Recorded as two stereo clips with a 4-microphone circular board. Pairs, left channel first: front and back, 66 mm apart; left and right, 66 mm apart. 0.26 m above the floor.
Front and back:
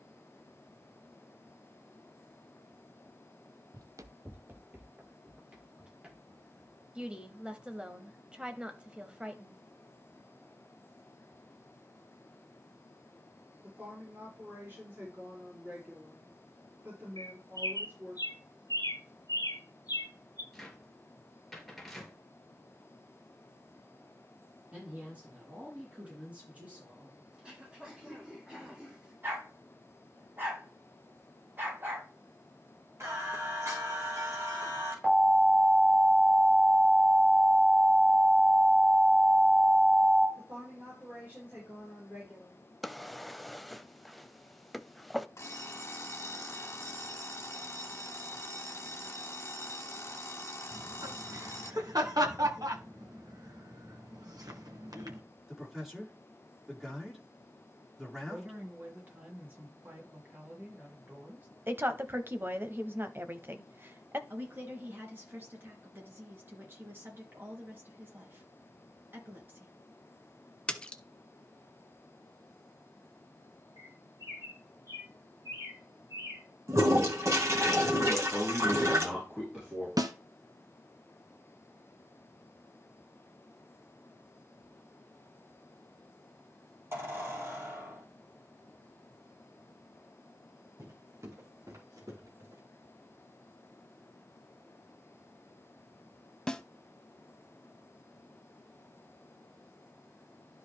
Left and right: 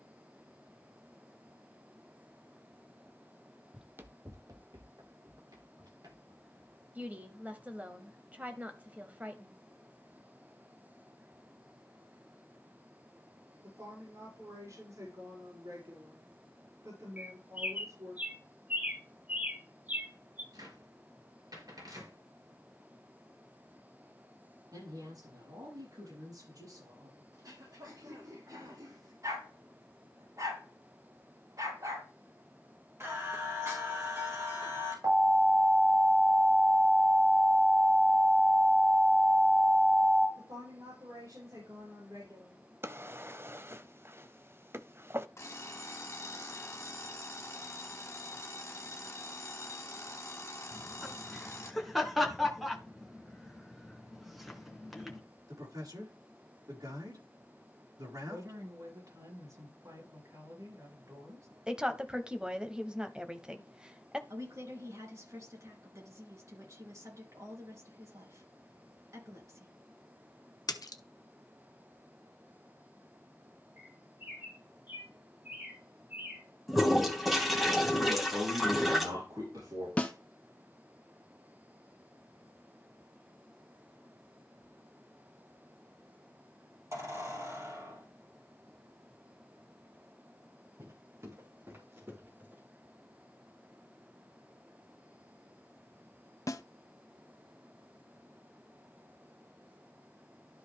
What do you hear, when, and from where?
3.7 s running footsteps: 170° right, 0.5 m; by 6.8 s 100° right, 3.5 m
7.0 s a woman speaking: 125° right, 1.0 m
13.6 s a woman speaking: 120° right, 5.5 m
17.2 s a bird: 25° right, 1.3 m
20.5 s a cupboard door: 90° right, 4.5 m
24.7 s a man speaking: 110° right, 7 m
27.3 s throat clearing: 105° right, 5.5 m
29.2 s a dog barking: 120° right, 6 m
33.0 s singing: 135° right, 3.5 m
35.0 s an alarm: 110° right, 7.5 m
40.4 s a woman speaking: 120° right, 7 m
42.8 s a drawer: 90° right, 0.5 m
45.4 s an alarm clock: 45° left, 1.6 m
50.7 s laughter: straight behind, 2 m
55.5 s a man speaking: 95° right, 4.5 m
58.3 s a woman speaking: 115° right, 4.5 m
61.7 s a woman speaking: 160° right, 1.1 m
64.3 s a woman speaking: 125° right, 4 m
70.7 s a splash: 75° left, 0.8 m
73.8 s a bird: 150° right, 3 m
76.7 s a toilet flushing: straight behind, 2 m
78.1 s a man speaking: 110° right, 6.5 m
80.0 s a snare drum: 160° left, 1.1 m
84.6 s a squeak: 125° right, 4 m
90.8 s footsteps: 130° right, 3.5 m; by 92.6 s 145° right, 3.5 m
96.5 s a snare drum: 75° left, 0.6 m